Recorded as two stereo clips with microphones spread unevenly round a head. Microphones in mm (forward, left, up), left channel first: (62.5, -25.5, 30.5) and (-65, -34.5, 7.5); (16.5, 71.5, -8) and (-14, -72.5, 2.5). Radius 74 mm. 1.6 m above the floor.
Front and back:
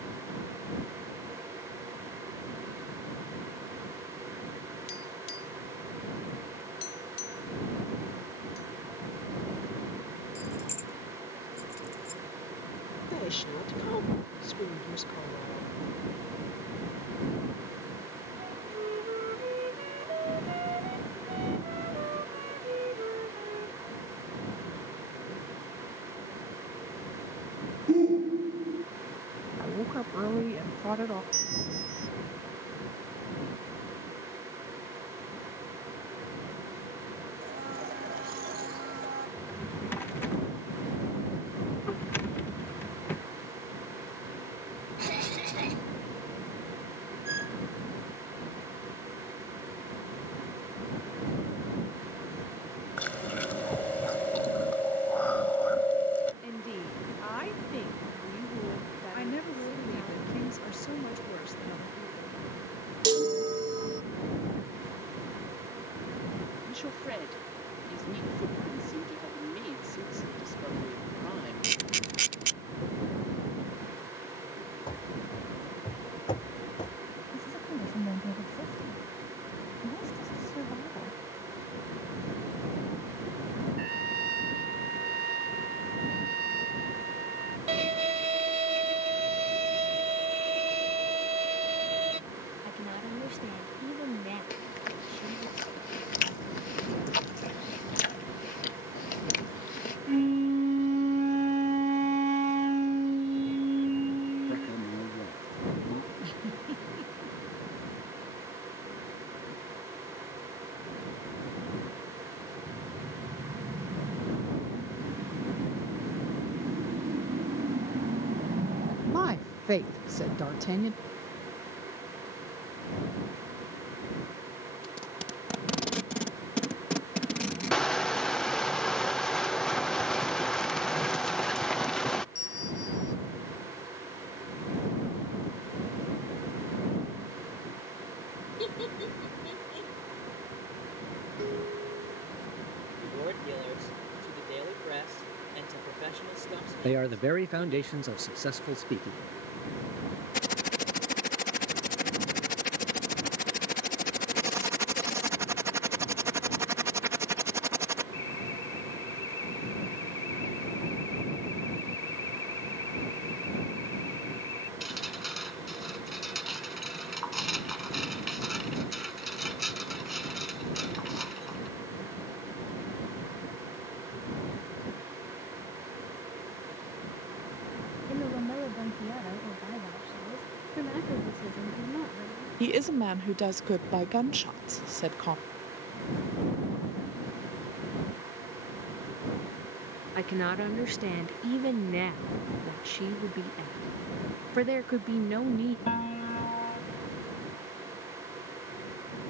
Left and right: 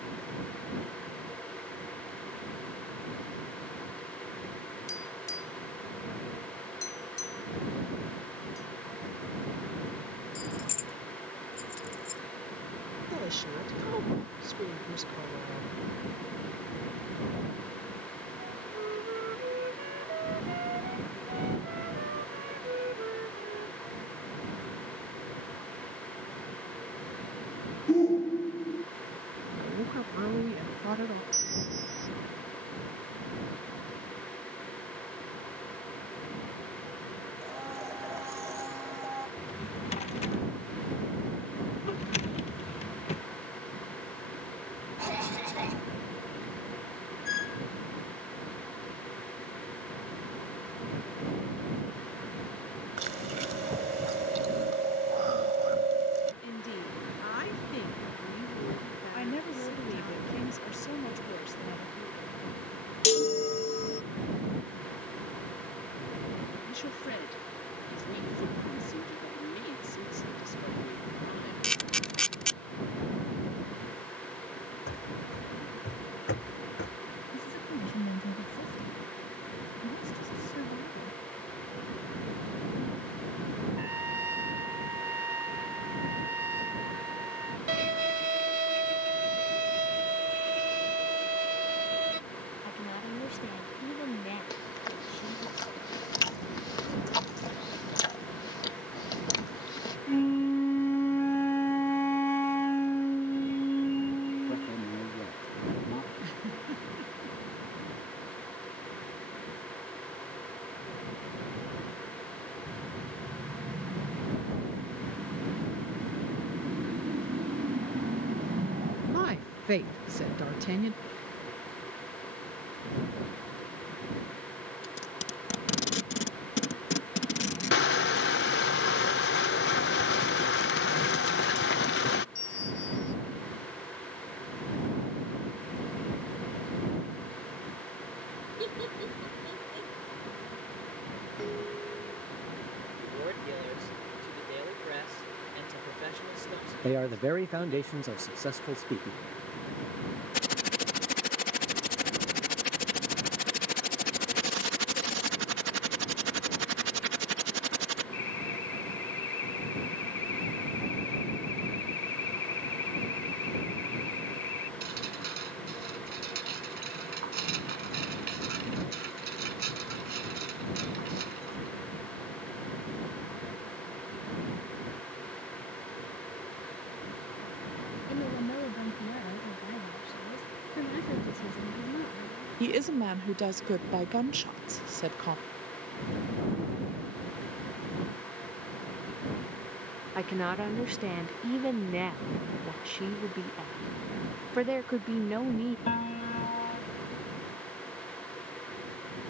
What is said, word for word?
How screen boost Colorado. I woke up early and fought it off. Fred is new footprints seem to have been made since the discovery of the crime. This is a condition known to have existed. Maybe it's just survival. I cannot understand even now what she was thinking. My faith, said D'Artagnan. They are the very foundations of successful speaking. He is a man who does good by gunshots, said Comte. I cannot understand even now what she would be at, for there could be no need.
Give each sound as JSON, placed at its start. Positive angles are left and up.
{"t": 4.9, "sound": "tapping", "azimuth_deg": 10}
{"t": 10.3, "sound": "keys jangling", "azimuth_deg": 75}
{"t": 13.1, "sound": "a woman speaking", "azimuth_deg": -40}
{"t": 18.4, "sound": "a flute", "azimuth_deg": -135}
{"t": 27.9, "sound": "a shout", "azimuth_deg": 145}
{"t": 29.6, "sound": "a woman speaking", "azimuth_deg": -100}
{"t": 31.3, "sound": "a bell", "azimuth_deg": -170}
{"t": 37.4, "sound": "a blender", "azimuth_deg": -175}
{"t": 39.4, "sound": "a drawer", "azimuth_deg": 60}
{"t": 45.0, "sound": "a cough", "azimuth_deg": -175}
{"t": 47.2, "sound": "a squeak", "azimuth_deg": 105}
{"t": 53.0, "sound": "chewing", "azimuth_deg": -65}
{"t": 56.4, "sound": "a woman speaking", "azimuth_deg": 90}
{"t": 59.1, "sound": "a woman speaking", "azimuth_deg": 30}
{"t": 63.0, "sound": "a chime", "azimuth_deg": 120}
{"t": 66.7, "sound": "a woman speaking", "azimuth_deg": 95}
{"t": 71.6, "sound": "a camera shutter", "azimuth_deg": 165}
{"t": 74.9, "sound": "running footsteps", "azimuth_deg": 60}
{"t": 77.3, "sound": "a woman speaking", "azimuth_deg": 75}
{"t": 83.8, "sound": "a trumpet", "azimuth_deg": 180}
{"t": 87.7, "sound": "a violin", "azimuth_deg": -130}
{"t": 92.6, "sound": "a woman speaking", "azimuth_deg": 130}
{"t": 94.5, "sound": "chewing", "azimuth_deg": 15}
{"t": 100.1, "sound": "a flute", "azimuth_deg": 150}
{"t": 104.5, "sound": "a man speaking", "azimuth_deg": 20}
{"t": 106.2, "sound": "a giggle", "azimuth_deg": -125}
{"t": 112.7, "sound": "a whoosh", "azimuth_deg": -145}
{"t": 119.1, "sound": "a woman speaking", "azimuth_deg": -110}
{"t": 124.8, "sound": "tape being pulled", "azimuth_deg": 85}
{"t": 127.7, "sound": "crushing", "azimuth_deg": 90}
{"t": 132.3, "sound": "a bell", "azimuth_deg": 40}
{"t": 138.6, "sound": "laughter", "azimuth_deg": -40}
{"t": 141.4, "sound": "a ringtone", "azimuth_deg": 170}
{"t": 143.0, "sound": "a man speaking", "azimuth_deg": -140}
{"t": 146.8, "sound": "a man speaking", "azimuth_deg": -175}
{"t": 150.3, "sound": "typing on a keyboard", "azimuth_deg": 45}
{"t": 154.4, "sound": "typing on a keyboard", "azimuth_deg": -105}
{"t": 158.1, "sound": "an alarm", "azimuth_deg": 70}
{"t": 164.8, "sound": "dripping", "azimuth_deg": -85}
{"t": 178.1, "sound": "a woman speaking", "azimuth_deg": 105}
{"t": 182.6, "sound": "a woman speaking", "azimuth_deg": -145}
{"t": 190.2, "sound": "a woman speaking", "azimuth_deg": 175}
{"t": 195.9, "sound": "a piano", "azimuth_deg": 35}